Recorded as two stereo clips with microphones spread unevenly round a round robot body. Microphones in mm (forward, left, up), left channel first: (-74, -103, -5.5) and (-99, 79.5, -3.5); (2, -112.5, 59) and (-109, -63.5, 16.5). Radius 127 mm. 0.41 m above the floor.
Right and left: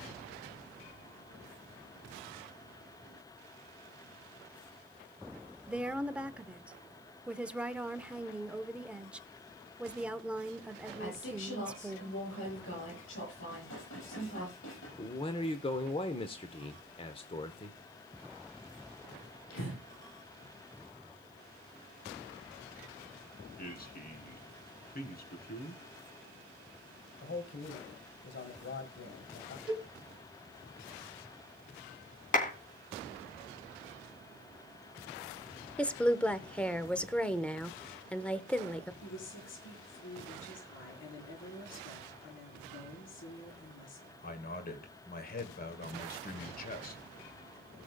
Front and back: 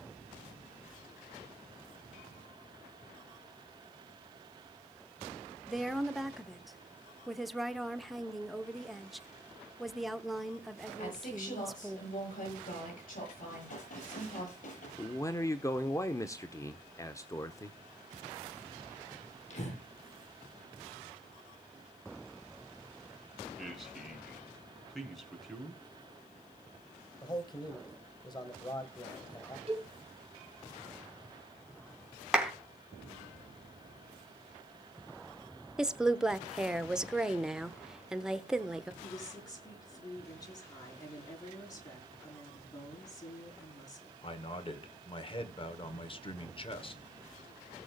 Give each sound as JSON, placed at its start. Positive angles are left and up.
{"t": 5.7, "sound": "a woman speaking", "azimuth_deg": 175, "distance_m": 0.8}
{"t": 11.0, "sound": "a woman speaking", "azimuth_deg": -40, "distance_m": 10.0}
{"t": 13.5, "sound": "dishes clattering", "azimuth_deg": -35, "distance_m": 7.5}
{"t": 15.0, "sound": "a man speaking", "azimuth_deg": -105, "distance_m": 0.9}
{"t": 19.5, "sound": "breathing", "azimuth_deg": -45, "distance_m": 8.0}
{"t": 23.6, "sound": "a man speaking", "azimuth_deg": -120, "distance_m": 4.5}
{"t": 27.2, "sound": "a man speaking", "azimuth_deg": -85, "distance_m": 2.0}
{"t": 29.7, "sound": "a cowbell", "azimuth_deg": -175, "distance_m": 4.0}
{"t": 32.3, "sound": "a clap", "azimuth_deg": -125, "distance_m": 4.0}
{"t": 35.8, "sound": "a woman speaking", "azimuth_deg": -160, "distance_m": 1.0}
{"t": 39.0, "sound": "a woman speaking", "azimuth_deg": -85, "distance_m": 6.5}
{"t": 44.2, "sound": "a man speaking", "azimuth_deg": -75, "distance_m": 2.0}